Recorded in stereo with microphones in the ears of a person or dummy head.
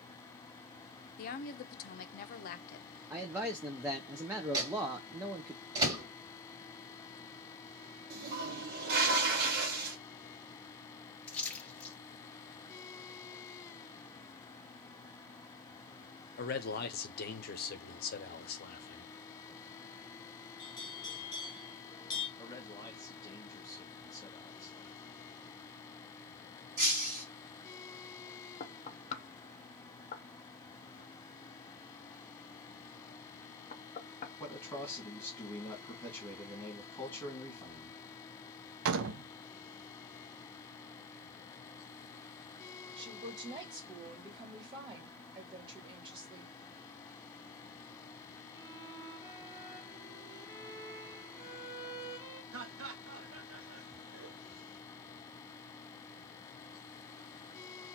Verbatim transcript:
The Army of the Potomac never lacked it. I advised them that, as a matter of law, no one could... A red light is a danger signal, said Alice, laughing. A red light is a danger signal, said Alice, laughing. What atrocities do we not perpetuate in the name of culture and refinement? She'll go to night school and become refined, I ventured anxiously.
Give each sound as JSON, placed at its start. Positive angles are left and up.
{"t": 1.2, "sound": "a woman speaking", "side_deg": 55, "distance_m": 0.6}
{"t": 3.1, "sound": "a man speaking", "side_deg": -10, "distance_m": 0.5}
{"t": 4.5, "sound": "a microwave", "side_deg": -15, "distance_m": 1.6}
{"t": 8.1, "sound": "a toilet flushing", "side_deg": -45, "distance_m": 1.2}
{"t": 11.3, "sound": "a splash", "side_deg": 15, "distance_m": 0.9}
{"t": 16.4, "sound": "a man speaking", "side_deg": 45, "distance_m": 0.7}
{"t": 20.6, "sound": "a bell", "side_deg": 15, "distance_m": 1.1}
{"t": 22.4, "sound": "a man speaking", "side_deg": 15, "distance_m": 1.8}
{"t": 26.8, "sound": "breaking glass", "side_deg": -50, "distance_m": 1.8}
{"t": 28.6, "sound": "knocking", "side_deg": 50, "distance_m": 0.7}
{"t": 34.4, "sound": "a man speaking", "side_deg": 10, "distance_m": 1.9}
{"t": 38.9, "sound": "a door slam", "side_deg": -75, "distance_m": 0.6}
{"t": 43.0, "sound": "a woman speaking", "side_deg": -20, "distance_m": 1.7}
{"t": 48.5, "sound": "a violin", "side_deg": -20, "distance_m": 2.0}
{"t": 52.5, "sound": "laughter", "side_deg": -60, "distance_m": 0.8}